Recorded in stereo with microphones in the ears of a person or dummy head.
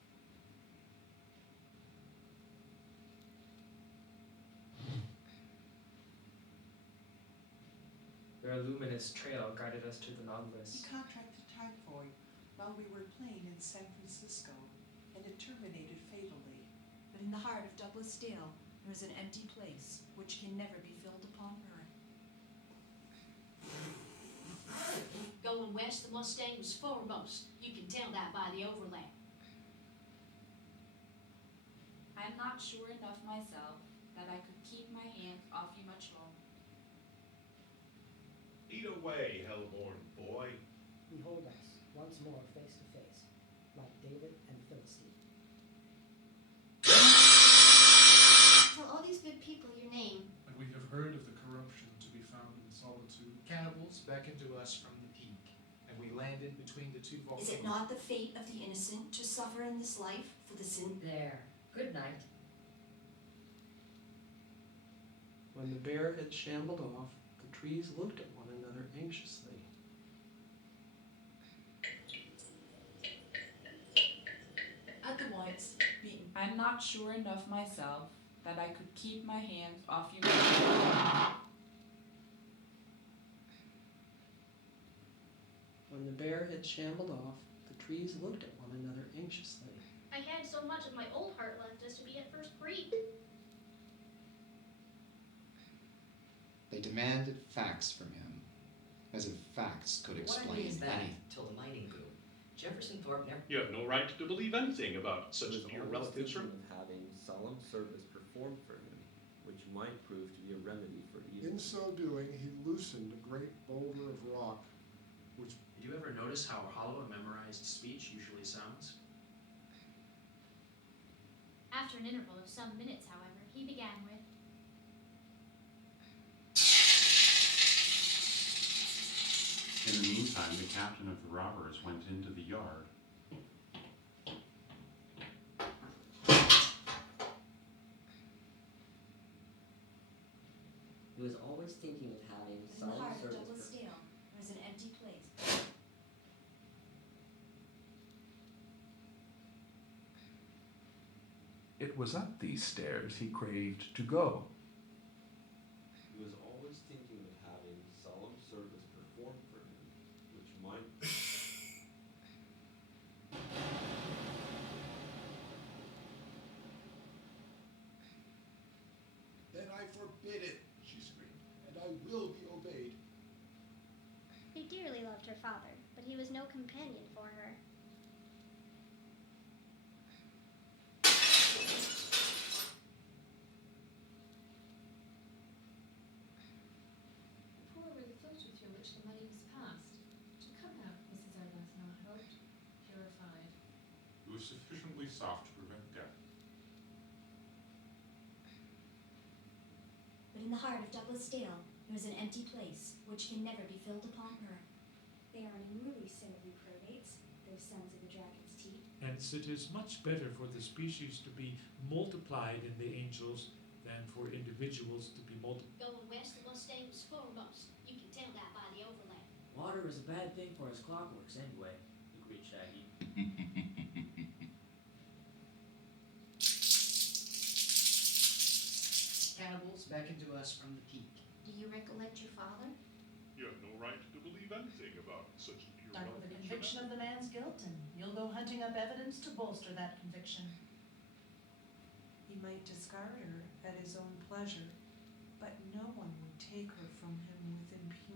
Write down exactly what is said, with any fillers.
Their luminous trail guided us to the Nautilus. We contracted typhoid while we were playing in San Francisco, and it terminated fatally. But in the heart of Douglas Dale, there is an empty place which can never be filled upon earth. Going west, the Mustang was foremost. You can tell that by the overlap. I'm not sure enough myself that I could keep my hands off you much longer. Eat away, hellborn boy. Behold us, once more face to face, like David and Philistine. Tell all these good people your name. And we have heard of the corruption to be found in solitude. Cannibals beckoned to us from the peak, and we landed between the two volcanoes. Is it not the fate of the innocent to suffer in this life for the sin? There. Good night. When the bear had shambled off, the trees looked at one another anxiously. At the whites, beaten. I'm not sure enough myself that I could keep my hands off you. When the bear had shambled off, the trees looked at one another anxiously. I had so much of my old heart left as to be at first grieved. They demanded facts from him, as if facts could explain anything. What I mean is that, till the mining boom, Jefferson Thorpe never... You have no right to believe anything about such dear relatives from... having solemn service performed for him, which might prove to be a remedy for evil. In so doing, he loosened a great boulder of rock, which... Did you ever notice how hollow a memorized speech usually sounds? After an interval of some minutes, however, he began with... In the meantime, the captain of the robbers went into the yard. He was always thinking of having solemn service. In the heart of Douglas Dale, there was an empty place. It was up these stairs he craved to go. He was always thinking of having solemn service performed for him, which might... Then I forbid it, she screamed, and I will be obeyed. She dearly loved her father, but he was no companion for her. Through which the money was passed, to come out, Missus Arbuthnot hoped, purified. It was sufficiently soft to prevent death. But in the heart of Douglas Dale, there is an empty place, which can never be filled upon earth. They are an unruly sin of reprobates, those sons of the dragon's teeth. Hence it is much better for the species to be multiplied in the angels than for individuals to be multiplied. Going west, the Mustang was foremost. You can tell that by the overlap. Water is a bad thing for his clockworks anyway, agreed Shaggy. Cannibals beckoned to us from the peak. Do you recollect your father? You have no right to believe anything about such a pure... Start with a conviction of the man's guilt, and you'll go hunting up evidence to bolster that conviction. He might discard her at his own pleasure, but no one would take her from him with impunity.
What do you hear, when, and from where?
4.7 s a whoosh: 40° left (ahead or behind), 1.0 m
8.4 s a man speaking: 60° left (ahead or behind), 1.6 m
10.7 s a woman speaking: 30° left (ahead or behind), 0.8 m
17.1 s a woman speaking: 50° left (ahead or behind), 0.6 m
22.7 s a zipper: 80° left, 0.9 m
25.4 s a woman speaking: 90° left, 1.4 m
32.2 s a woman speaking: 50° left (ahead or behind), 1.1 m
38.7 s a man speaking: 55° left (ahead or behind), 2.0 m
41.1 s a man speaking: 25° left (ahead or behind), 0.6 m
46.8 s a drill: 30° left (ahead or behind), 1.4 m
48.7 s a woman speaking: 65° left (ahead or behind), 2 m
50.5 s a man speaking: 40° right (ahead or behind), 1.0 m
53.5 s a man speaking: 85° left, 0.9 m
57.4 s a woman speaking: 85° left, 1.8 m
61.0 s a woman speaking: 70° left (ahead or behind), 1.8 m
65.5 s a woman speaking: 5° right (ahead or behind), 0.7 m
71.8 s dripping: 40° left (ahead or behind), 1.1 m
75.0 s a woman speaking: 40° left (ahead or behind), 2.5 m
76.3 s a woman speaking: 30° left (ahead or behind), 0.7 m
80.2 s an explosion: 45° right (ahead or behind), 0.8 m
85.9 s a woman speaking: 25° left (ahead or behind), 0.8 m
90.1 s a woman speaking: 85° left, 1.4 m
92.9 s a cowbell: 5° left (ahead or behind), 1.2 m
96.7 s a man speaking: 30° right (ahead or behind), 0.7 m
100.2 s a man speaking: 80° left, 2.5 m
103.5 s a man speaking: 5° left (ahead or behind), 1.0 m
105.5 s a man speaking: 45° right (ahead or behind), 0.5 m
111.4 s a man speaking: 75° right (ahead or behind), 0.6 m
115.8 s a man speaking: 70° left (ahead or behind), 1.5 m
121.7 s a woman speaking: 5° left (ahead or behind), 1.0 m
126.5 s frying: 35° left (ahead or behind), 1.5 m
129.8 s a man speaking: 60° left (ahead or behind), 2.5 m
133.3 s footsteps: 25° left (ahead or behind), 1.7 m; by 135.3 s 55° left (ahead or behind), 3 m
135.6 s a door slam: 20° left (ahead or behind), 0.9 m
141.2 s a man speaking: 75° left (ahead or behind), 1.5 m
142.7 s a woman speaking: 40° right (ahead or behind), 0.8 m
145.4 s a whoosh: 40° left (ahead or behind), 2.5 m
151.8 s a man speaking: 20° left (ahead or behind), 0.5 m
156.1 s a man speaking: 45° left (ahead or behind), 1.3 m
161.0 s breathing: 60° left (ahead or behind), 2.5 m
163.3 s an explosion: 35° right (ahead or behind), 0.7 m
169.5 s a man speaking: 40° right (ahead or behind), 0.6 m
174.6 s a woman speaking: 25° left (ahead or behind), 0.5 m
181.0 s breaking glass: 40° left (ahead or behind), 2.5 m
187.6 s a woman speaking: 65° left (ahead or behind), 1.4 m
194.2 s a man speaking: 70° right (ahead or behind), 1.1 m
200.3 s a woman speaking: 60° left (ahead or behind), 2.5 m
205.3 s a woman speaking: 45° left (ahead or behind), 1.2 m
209.0 s a man speaking: 80° left, 0.7 m
215.7 s a woman speaking: 50° left (ahead or behind), 1.2 m
219.5 s a man speaking: 75° left (ahead or behind), 0.6 m
223.0 s laughter: 70° left (ahead or behind), 0.5 m
226.4 s crumpling: 25° right (ahead or behind), 0.6 m
229.3 s a man speaking: 50° left (ahead or behind), 1.7 m
231.4 s a woman speaking: 65° left (ahead or behind), 1.1 m
233.4 s a man speaking: 5° right (ahead or behind), 1.0 m
235.9 s a woman speaking: 10° right (ahead or behind), 1.5 m
242.3 s a woman speaking: 65° left (ahead or behind), 0.9 m